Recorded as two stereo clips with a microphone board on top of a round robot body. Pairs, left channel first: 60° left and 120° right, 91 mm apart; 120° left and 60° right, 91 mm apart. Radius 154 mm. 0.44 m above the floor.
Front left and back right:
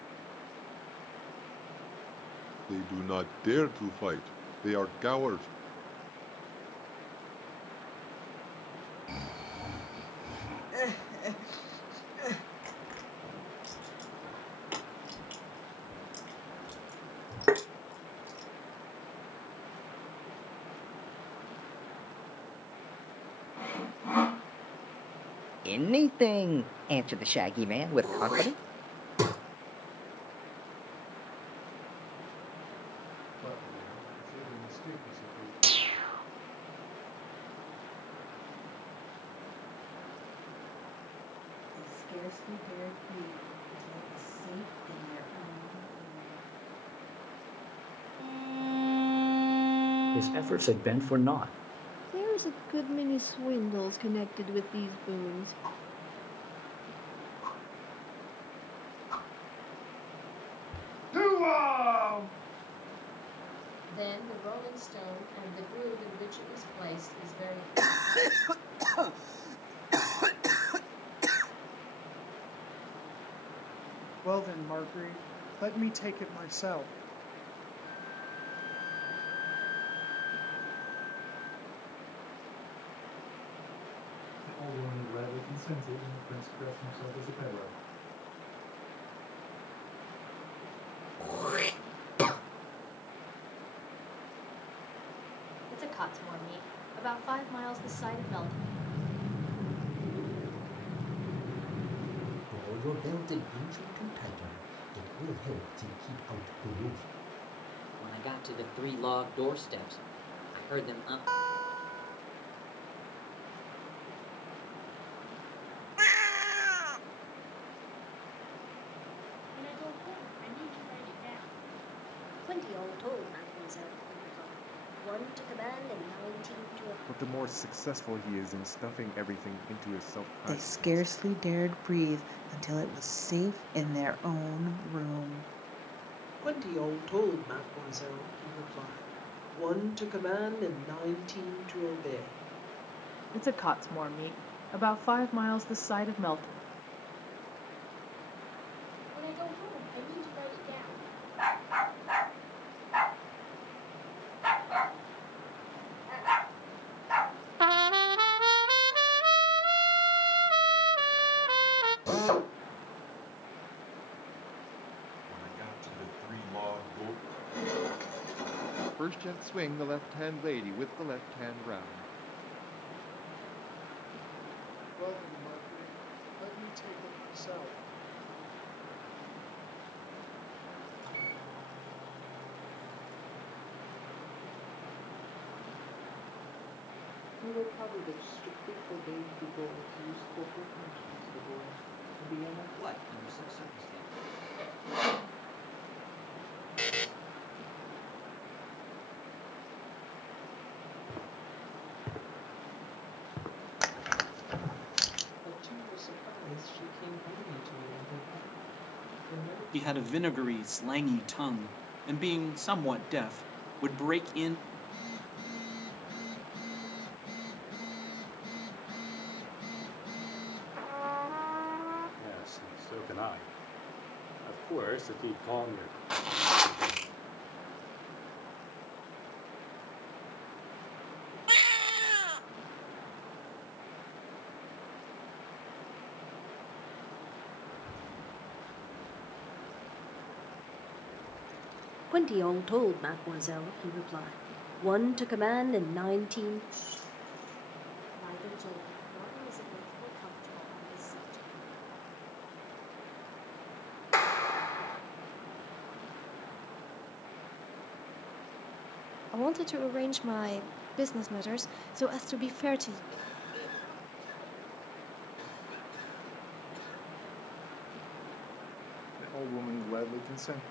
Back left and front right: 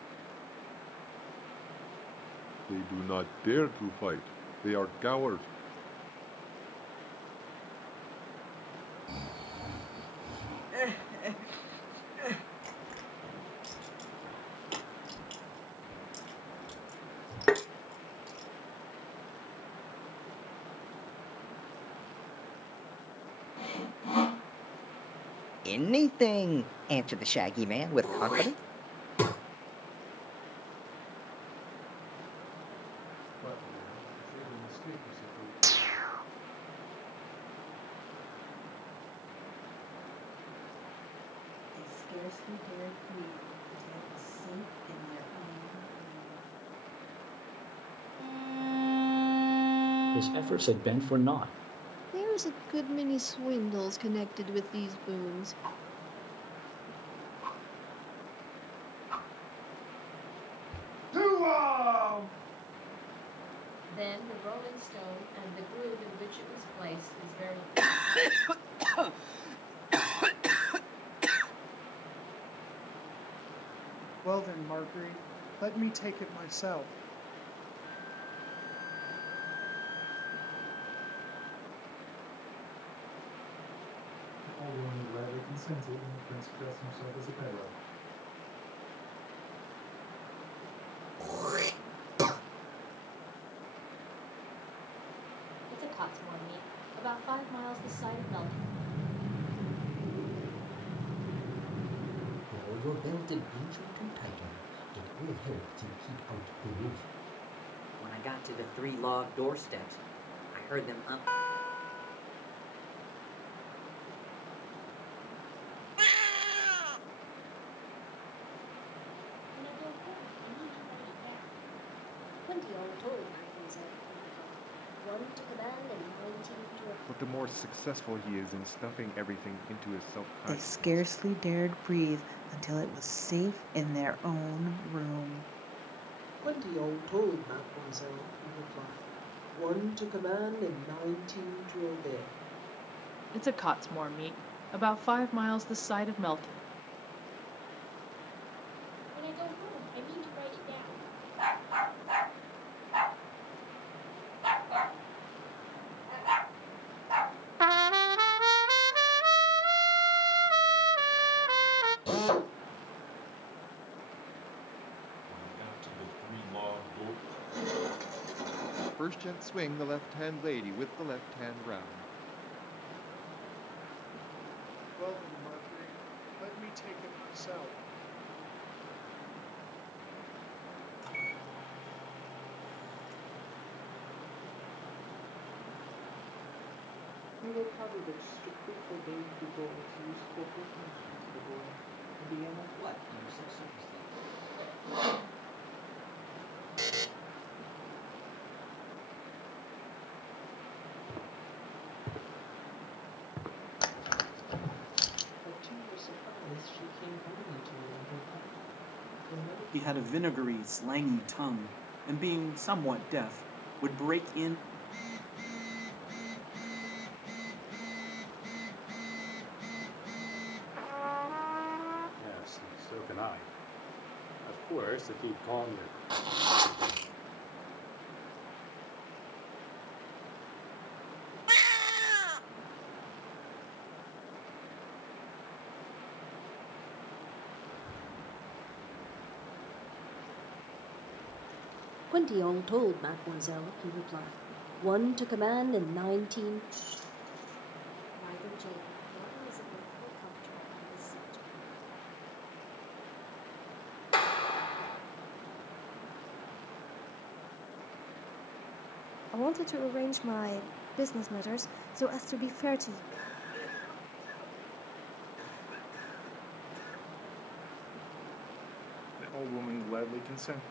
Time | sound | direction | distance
2.7 | a man speaking | 165° left | 0.7 m
9.1 | snoring | 40° right | 9 m
10.7 | crying | 10° left | 1.5 m
12.6 | crushing | 50° right | 8 m
17.5 | tapping | 160° right | 0.8 m
23.6 | sawing | 130° left | 0.6 m
25.6 | a man speaking | 170° right | 0.8 m
28.0 | throat clearing | 170° right | 3.5 m
33.4 | a man speaking | 90° left | 5 m
35.6 | a whoosh | 115° right | 0.5 m
41.7 | a woman speaking | 5° right | 10 m
48.2 | a violin | 95° right | 0.8 m
50.1 | a man speaking | 65° right | 1.7 m
52.1 | a woman speaking | 25° left | 0.8 m
55.6 | a whoosh | 15° left | 3 m
61.1 | a shout | 15° right | 6 m
63.9 | a woman speaking | 10° left | 5.5 m
67.8 | a cough | 130° right | 0.9 m
74.2 | a man speaking | 95° left | 1.3 m
77.8 | a flute | 70° left | 4.5 m
84.4 | a man speaking | 5° right | 7 m
91.2 | throat clearing | 10° right | 1.7 m
95.7 | a woman speaking | 30° right | 4 m
97.8 | breathing | 20° right | 3 m
102.5 | a man speaking | 85° right | 3 m
108.0 | a man speaking | 60° left | 2.5 m
111.3 | a guitar | 170° right | 0.6 m
116.0 | a baby crying | 65° right | 0.7 m
119.5 | a woman speaking | 25° right | 6 m
122.5 | a woman speaking | 145° left | 2.5 m
127.1 | a man speaking | 60° left | 0.7 m
130.5 | a woman speaking | 95° right | 1.1 m
136.4 | a woman speaking | 30° right | 2.5 m
143.3 | a woman speaking | 35° left | 1.3 m
149.1 | a woman speaking | 70° right | 3.5 m
151.4 | a dog barking | 40° right | 8 m
157.6 | a trumpet | 100° right | 0.5 m
162.1 | a drill | 110° left | 5 m
165.3 | a man speaking | 60° right | 3.5 m
167.2 | crushing | 5° right | 6.5 m
169.0 | a woman speaking | 170° right | 0.7 m
175.0 | a man speaking | 30° left | 1.9 m
181.0 | a microwave | 150° right | 2.5 m
187.4 | a woman speaking | 5° right | 2 m
192.7 | a man speaking | 25° right | 7.5 m
194.1 | sawing | 30° right | 4 m
196.8 | a buzzer | 15° right | 1.4 m
201.1 | footsteps | 80° right | 2.5 m
203.8 | crushing | 155° left | 0.8 m
205.4 | a woman speaking | 95° left | 3 m
209.7 | a man speaking | 35° right | 1.4 m
214.7 | a phone buzzing | 30° left | 4 m
220.8 | a trumpet | 135° right | 1.0 m
222.2 | a man speaking | 90° left | 1.9 m
226.1 | a zipper | 40° right | 2 m
231.5 | a baby crying | 100° right | 0.7 m
237.7 | a child speaking | 175° right | 3.5 m
242.1 | a woman speaking | 45° right | 1.4 m
246.7 | keys jangling | 55° right | 3 m
248.2 | a woman speaking | 115° left | 4.5 m
254.1 | a clap | 115° left | 3 m
259.3 | a woman speaking | 160° left | 1.0 m
263.1 | a cough | 55° left | 5.5 m
269.2 | a man speaking | 40° left | 1.3 m